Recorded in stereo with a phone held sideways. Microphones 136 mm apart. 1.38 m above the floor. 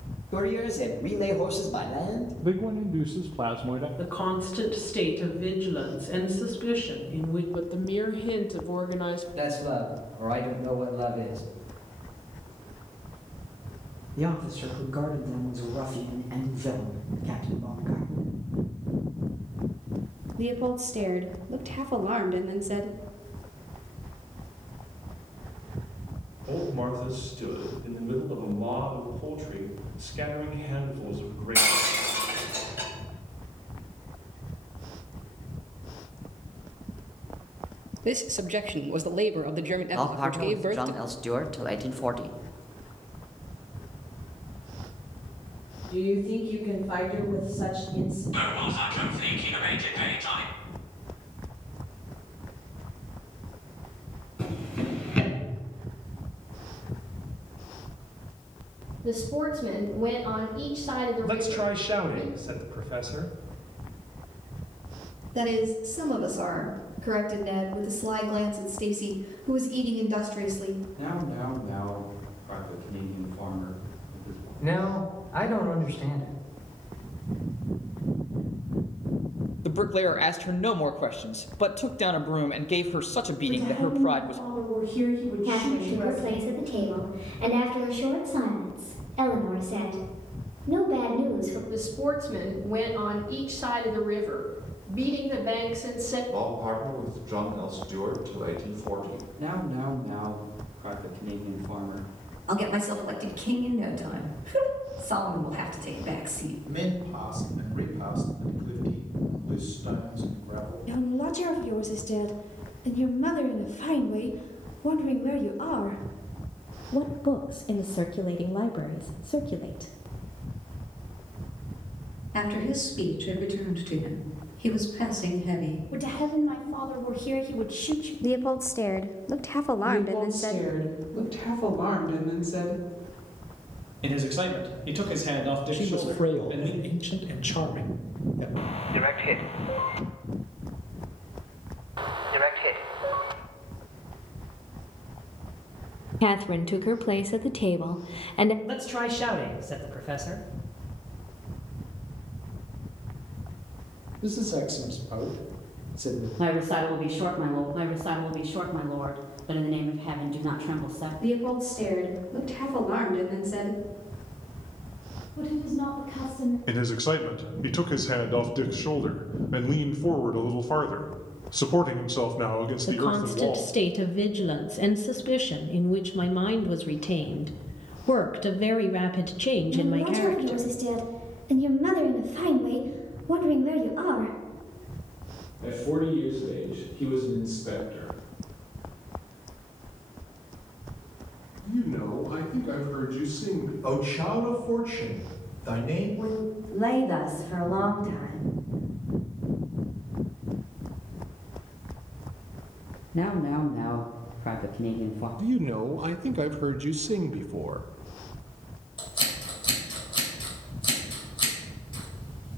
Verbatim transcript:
Couriers and relay horses by land. The big one induces plasmoid. The constant state of vigilance and suspicion in which... But the mere hint of organized... That's love, or I don't know what love is. The officer who guarded them was a ruffian and villain, Captain Baumgarten. Leopold stared, looked half alarmed, and then said... Old Martha stood in the middle of a mob of poultry, scattering handfuls of grain. This subjection was the labor of the German epoch, which gave birth John to... John L. Stewart till eighteen forty. Do you think you can fight her with such insolence? No, Mozart, I'm thinking of eighteen pay time. The sportsmen went on each side of the river. Let's try shouting, said the professor. That is, some of us are, corrected Ned, with a sly glance at Stacy, who was eating industriously. Now, now, now, cried the Canadian farmer. No, I don't understand it. The bricklayer asked her no more questions, but took down a broom and gave her such a beating that her pride was... Here he would Catherine took her place at the table, and after a short silence, Eleanor said, "No bad news for..." The sportsmen went on each side of the river, beating the banks and set... Ball partner with John L. Stewart till eighteen forty. Now, now, now, cried the Canadian farmer. I'll get myself elected king in no time. Solomon will have to take a back seat. Men passed and repassed the declivity, loose stones and gravel. Young lodger of yours is dead, and your mother in a fine way, wondering where you are. What books in the circulating libraries circulate? After his speech had returned to him, he was passing heavy. Would to heaven my father were here, he would shoot you. Leopold stared, looked half alarmed, Leopold and then said... stared, looked half alarmed, and then said... In his excitement, he took his hand off Dick's shoulder. She was frail and ancient and charming. Yep. Direct hit. Direct hit. Catherine took her place at the table, and... Let's try shouting, said the professor. This is Exum's poet, said the... My recital will be short, my lord. My recital will be short, my lord. But in the name of heaven, do not tremble, sir. Leopold stared, looked half alarmed, and then said... But it is not the custom... In his excitement, he took his hand off Dick's shoulder and leaned forward a little farther, supporting himself now against the, the earthen wall. The constant state of vigilance and suspicion in which my mind was retained worked a very rapid change in my character. Your is dead, and your mother in a fine way, wondering where you are. At forty years of age, he was an inspector. You know, I think I've heard you sing, O Child of Fortune, thy name... We lay thus for a long time. Now, now, now, cried the Canadian fox. You know, I think I've heard you sing before.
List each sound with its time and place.
0.3 s a man speaking: 55° left (ahead or behind), 1.5 m
2.4 s a man speaking: 35° right (ahead or behind), 0.6 m
4.0 s a woman speaking: 15° left (ahead or behind), 2 m
7.5 s a woman speaking: 40° left (ahead or behind), 0.8 m
9.3 s a man speaking: 55° right (ahead or behind), 2.5 m
14.2 s a man speaking: 20° right (ahead or behind), 1.0 m
20.4 s a woman speaking: 60° right (ahead or behind), 1.1 m
26.5 s a man speaking: 70° right (ahead or behind), 3.5 m
31.6 s breaking glass: 20° right (ahead or behind), 1.9 m
38.0 s a man speaking: 75° right (ahead or behind), 0.6 m
39.9 s a man speaking: centre (ahead or behind), 0.9 m
45.9 s a woman speaking: 40° left (ahead or behind), 4 m
48.3 s whispering: 45° left (ahead or behind), 4.5 m
54.4 s a drawer: 10° left (ahead or behind), 3.5 m
59.0 s a woman speaking: 40° right (ahead or behind), 2.5 m
61.2 s a man speaking: 40° right (ahead or behind), 1.5 m
65.3 s a woman speaking: 70° right (ahead or behind), 2.5 m
71.0 s a man speaking: 55° left (ahead or behind), 5.5 m
74.6 s a man speaking: 15° left (ahead or behind), 2.5 m
79.7 s a man speaking: 60° left (ahead or behind), 0.5 m
83.5 s a woman speaking: 20° left (ahead or behind), 3.5 m
85.5 s a woman speaking: 65° right (ahead or behind), 3.5 m
91.7 s a woman speaking: 20° right (ahead or behind), 2.5 m
96.3 s a man speaking: 30° right (ahead or behind), 4 m
99.4 s a man speaking: 65° right (ahead or behind), 3 m
102.5 s a woman speaking: 85° right, 2.5 m
106.7 s a man speaking: 70° right (ahead or behind), 3.5 m
110.9 s a woman speaking: 65° left (ahead or behind), 1.2 m
116.9 s a woman speaking: 40° left (ahead or behind), 0.5 m
122.3 s a woman speaking: 85° left, 2.5 m
125.9 s a woman speaking: 85° left, 1.7 m
128.2 s a woman speaking: 20° left (ahead or behind), 0.6 m
129.8 s a woman speaking: 45° left (ahead or behind), 4 m
134.0 s a man speaking: 50° right (ahead or behind), 1.7 m
135.7 s a man speaking: 65° left (ahead or behind), 1.0 m
138.6 s a man speaking: 50° left (ahead or behind), 0.6 m
142.0 s a man speaking: 35° right (ahead or behind), 0.6 m
146.2 s a woman speaking: 45° left (ahead or behind), 0.5 m
148.6 s a man speaking: centre (ahead or behind), 1.1 m
154.2 s a man speaking: 45° right (ahead or behind), 1.8 m
156.4 s a woman speaking: 55° right (ahead or behind), 1.2 m
157.7 s a woman speaking: 50° right (ahead or behind), 1.1 m
161.2 s a woman speaking: 5° left (ahead or behind), 5 m
165.4 s a woman speaking: 50° left (ahead or behind), 2.5 m
166.7 s a man speaking: 30° left (ahead or behind), 0.9 m
172.9 s a woman speaking: 65° left (ahead or behind), 0.7 m
179.7 s a woman speaking: 65° right (ahead or behind), 1.6 m
185.6 s a man speaking: 25° left (ahead or behind), 4 m
191.6 s a man speaking: 60° left (ahead or behind), 2.5 m
193.8 s a man speaking: 20° left (ahead or behind), 4.5 m
196.2 s a woman speaking: 20° left (ahead or behind), 3 m
203.1 s a man speaking: 85° left, 0.8 m
205.4 s a man speaking: 60° right (ahead or behind), 0.6 m
209.0 s scissors: 40° left (ahead or behind), 3.5 m